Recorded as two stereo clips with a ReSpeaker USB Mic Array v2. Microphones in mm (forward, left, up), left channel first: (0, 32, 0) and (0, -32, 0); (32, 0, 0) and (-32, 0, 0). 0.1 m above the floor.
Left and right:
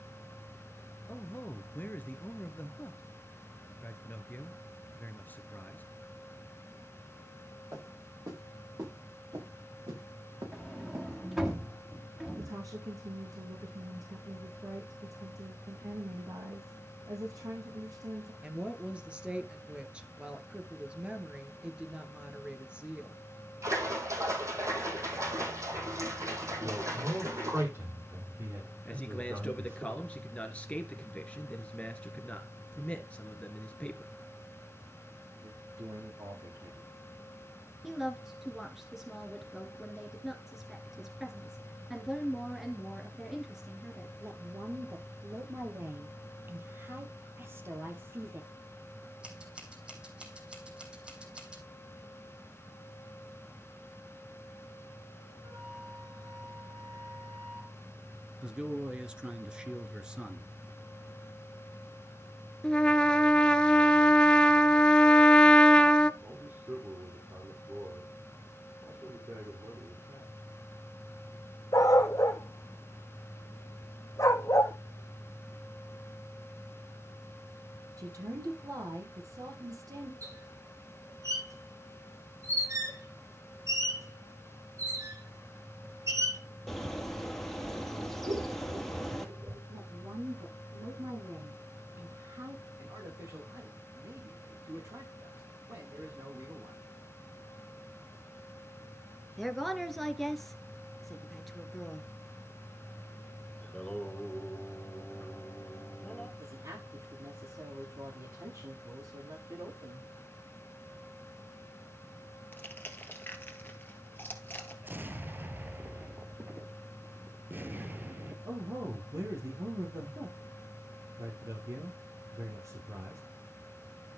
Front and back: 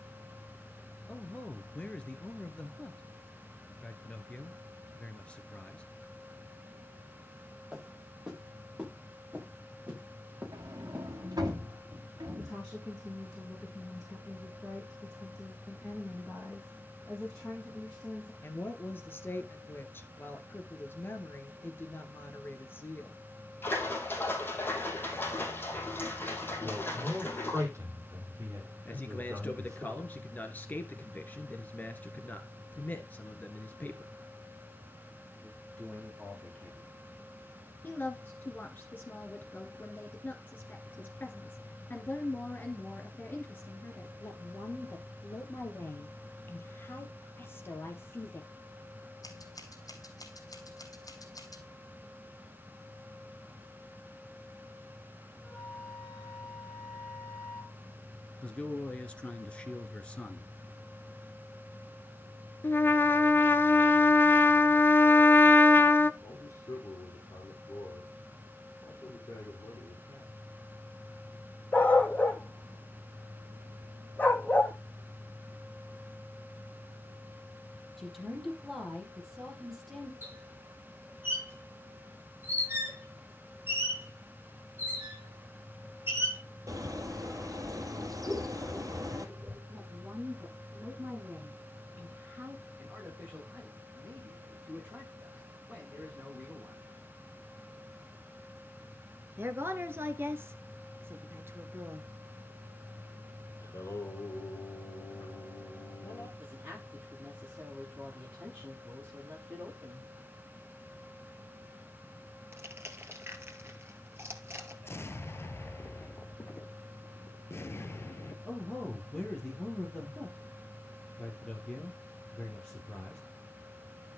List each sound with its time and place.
1.1 s a man speaking: 60° left, 1.3 m
7.7 s footsteps: 100° right, 7 m; by 11.5 s 120° right, 4.5 m
10.5 s a sliding door: 170° right, 2 m
12.4 s a woman speaking: 85° right, 4 m
18.4 s a woman speaking: 25° right, 1.6 m
23.6 s a splash: 55° right, 3 m
26.6 s a man speaking: 135° right, 4 m
28.9 s a man speaking: 35° left, 1.8 m
35.4 s a man speaking: 85° right, 5 m
37.8 s a woman speaking: 10° right, 1.8 m
44.2 s a woman speaking: 45° right, 2.5 m
49.2 s scissors: 15° right, 3 m
55.4 s a flute: 85° right, 4 m
58.4 s a man speaking: 40° right, 1.2 m
62.6 s a trumpet: 25° left, 0.7 m
66.2 s a man speaking: 35° right, 3 m
71.7 s a dog barking: 65° left, 1.6 m
78.0 s a woman speaking: 90° right, 4 m
80.2 s a squeak: 120° right, 9 m
86.7 s a bird: straight behind, 1.9 m
88.3 s scissors: 105° right, 3.5 m
89.7 s a woman speaking: 125° right, 9 m
92.8 s a man speaking: 110° right, 8.5 m
99.4 s a woman speaking: 175° left, 1.3 m
103.6 s singing: 15° left, 3 m
106.4 s a woman speaking: 115° right, 8 m
112.5 s crushing: 140° left, 1.9 m
114.8 s an explosion: 40° right, 0.8 m
118.5 s a man speaking: 75° right, 2.5 m